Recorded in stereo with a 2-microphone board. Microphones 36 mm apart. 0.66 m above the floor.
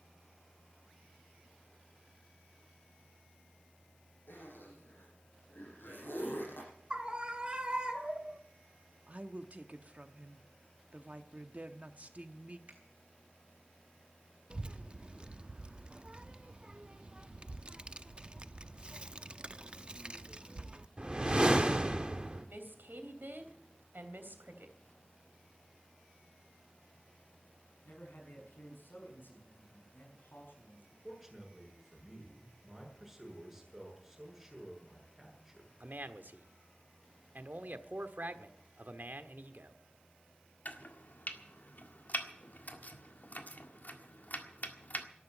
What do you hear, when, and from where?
4.3 s a zipper: 80° left, 8.5 m
6.9 s a scream: 30° right (ahead or behind), 2.5 m
9.1 s a woman speaking: 45° right (ahead or behind), 0.9 m
12.7 s a finger snap: 50° right (ahead or behind), 5.5 m
14.5 s a child speaking: 30° right (ahead or behind), 0.6 m
21.0 s a whoosh: 30° right (ahead or behind), 1.4 m
22.5 s a woman speaking: 75° right (ahead or behind), 3 m
27.9 s a man speaking: 80° left, 5.5 m
31.0 s a man speaking: 10° right (ahead or behind), 7 m
35.8 s a man speaking: 65° right (ahead or behind), 1.3 m
40.6 s chopping: 55° left (ahead or behind), 1.7 m